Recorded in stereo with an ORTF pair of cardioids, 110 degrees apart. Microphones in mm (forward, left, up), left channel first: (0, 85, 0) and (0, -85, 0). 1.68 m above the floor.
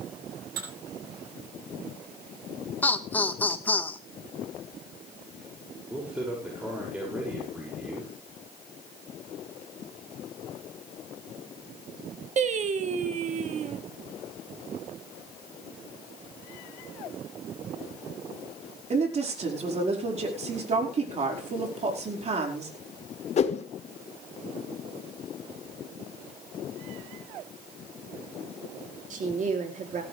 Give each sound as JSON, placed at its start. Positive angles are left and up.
{"t": 0.6, "sound": "dishes clattering", "azimuth_deg": -65, "distance_m": 7.5}
{"t": 2.8, "sound": "laughter", "azimuth_deg": 10, "distance_m": 1.7}
{"t": 5.9, "sound": "a man speaking", "azimuth_deg": -5, "distance_m": 6.5}
{"t": 12.4, "sound": "singing", "azimuth_deg": -40, "distance_m": 1.7}
{"t": 18.9, "sound": "a woman speaking", "azimuth_deg": -40, "distance_m": 5.5}
{"t": 23.4, "sound": "a whoosh", "azimuth_deg": 40, "distance_m": 1.7}
{"t": 29.1, "sound": "a woman speaking", "azimuth_deg": -45, "distance_m": 3.5}